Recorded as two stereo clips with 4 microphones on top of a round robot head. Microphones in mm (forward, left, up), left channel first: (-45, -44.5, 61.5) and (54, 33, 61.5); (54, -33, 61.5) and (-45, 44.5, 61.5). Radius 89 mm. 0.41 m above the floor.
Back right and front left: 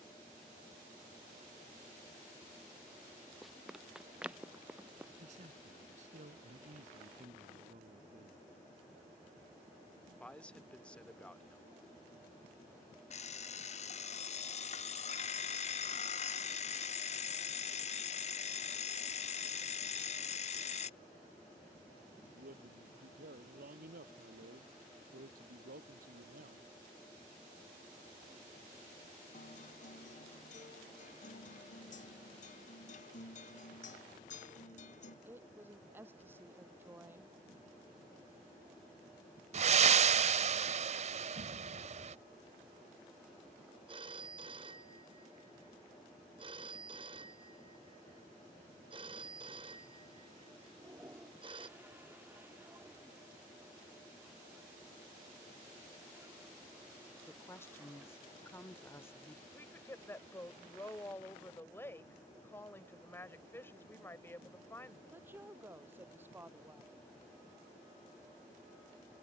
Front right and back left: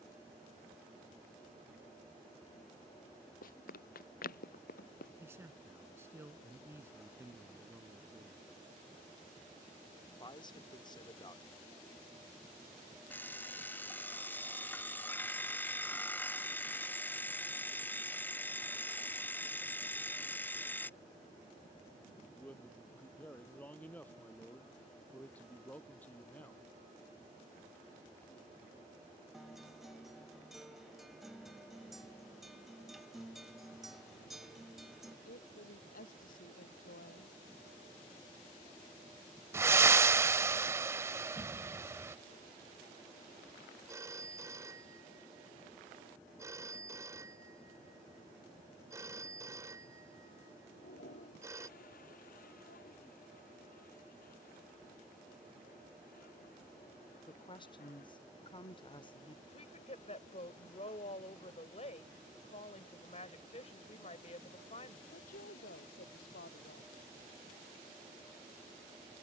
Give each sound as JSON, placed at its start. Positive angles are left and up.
{"t": 3.4, "sound": "running footsteps", "azimuth_deg": -50}
{"t": 5.2, "sound": "a man speaking", "azimuth_deg": 70}
{"t": 10.2, "sound": "a man speaking", "azimuth_deg": -65}
{"t": 13.1, "sound": "an alarm clock", "azimuth_deg": -115}
{"t": 22.4, "sound": "a man speaking", "azimuth_deg": 40}
{"t": 29.3, "sound": "a guitar", "azimuth_deg": -130}
{"t": 35.2, "sound": "a woman speaking", "azimuth_deg": -35}
{"t": 39.5, "sound": "breathing", "azimuth_deg": 70}
{"t": 43.9, "sound": "a phone ringing", "azimuth_deg": 80}
{"t": 50.7, "sound": "a toilet flushing", "azimuth_deg": -35}
{"t": 57.3, "sound": "a woman speaking", "azimuth_deg": -75}
{"t": 59.5, "sound": "a woman speaking", "azimuth_deg": -70}
{"t": 65.1, "sound": "a woman speaking", "azimuth_deg": -35}